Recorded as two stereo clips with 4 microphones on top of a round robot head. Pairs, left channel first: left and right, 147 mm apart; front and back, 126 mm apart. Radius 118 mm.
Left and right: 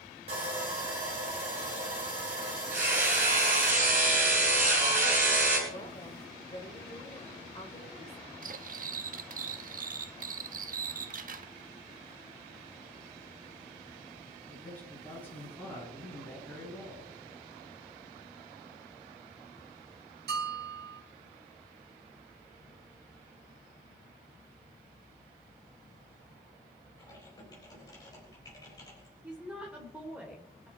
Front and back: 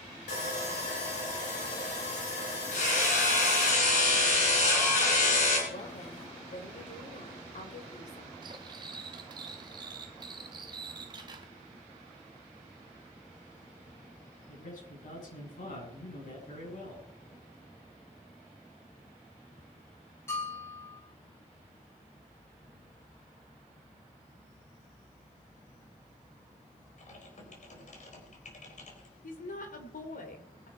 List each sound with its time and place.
0.3 s sawing: 35° right, 4.5 m
2.7 s hammering: 40° right, 5.5 m
5.7 s a woman speaking: 25° left, 4.5 m
8.4 s cutlery clinking: 120° right, 0.9 m
14.5 s a man speaking: 5° left, 8 m
20.3 s a bell: 80° right, 2.5 m
27.0 s typing on a keyboard: 20° left, 4.5 m
29.2 s a woman speaking: 5° right, 3 m